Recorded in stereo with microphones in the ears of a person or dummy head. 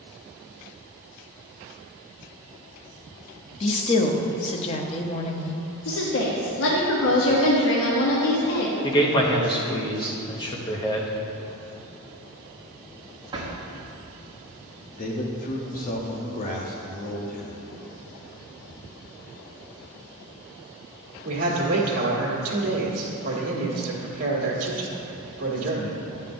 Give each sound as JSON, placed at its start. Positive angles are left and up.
{"t": 3.6, "sound": "a woman speaking", "side_deg": 35, "distance_m": 0.7}
{"t": 5.8, "sound": "a woman speaking", "side_deg": 70, "distance_m": 0.9}
{"t": 8.8, "sound": "a man speaking", "side_deg": 25, "distance_m": 0.8}
{"t": 13.3, "sound": "a drawer", "side_deg": -20, "distance_m": 1.4}
{"t": 14.9, "sound": "a man speaking", "side_deg": 45, "distance_m": 0.8}
{"t": 21.2, "sound": "a man speaking", "side_deg": -65, "distance_m": 1.3}